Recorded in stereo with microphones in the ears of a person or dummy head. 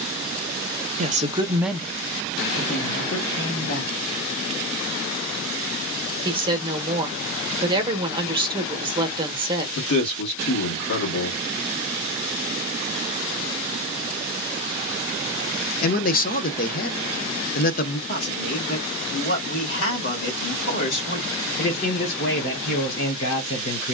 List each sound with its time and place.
1.0 s a woman speaking: 40° right (ahead or behind), 0.7 m; by 3.9 s 65° left (ahead or behind), 1.5 m
6.2 s a woman speaking: 20° right (ahead or behind), 0.9 m
9.8 s a man speaking: 80° left, 1.8 m
15.8 s a man speaking: 40° left (ahead or behind), 0.6 m
18.1 s a man speaking: 65° left (ahead or behind), 1.7 m
21.6 s a man speaking: 45° left (ahead or behind), 1.4 m